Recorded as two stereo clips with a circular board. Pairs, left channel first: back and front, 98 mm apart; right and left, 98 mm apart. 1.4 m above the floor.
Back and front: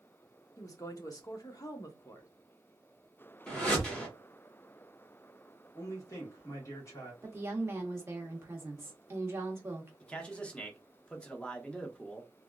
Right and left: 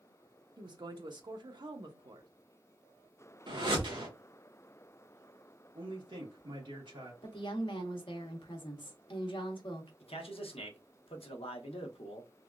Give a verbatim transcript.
He was going to escort her home, of course. Only think, my dear child. But the young man was there in presence, and in John's will. He catches a snake, puts it alive into the pool,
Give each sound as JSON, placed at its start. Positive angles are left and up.
{"t": 0.6, "sound": "a woman speaking", "azimuth_deg": 130, "distance_m": 0.8}
{"t": 3.5, "sound": "a whoosh", "azimuth_deg": 105, "distance_m": 1.3}
{"t": 5.8, "sound": "a man speaking", "azimuth_deg": 125, "distance_m": 1.3}
{"t": 7.2, "sound": "a woman speaking", "azimuth_deg": -65, "distance_m": 1.0}
{"t": 10.0, "sound": "a man speaking", "azimuth_deg": -100, "distance_m": 0.8}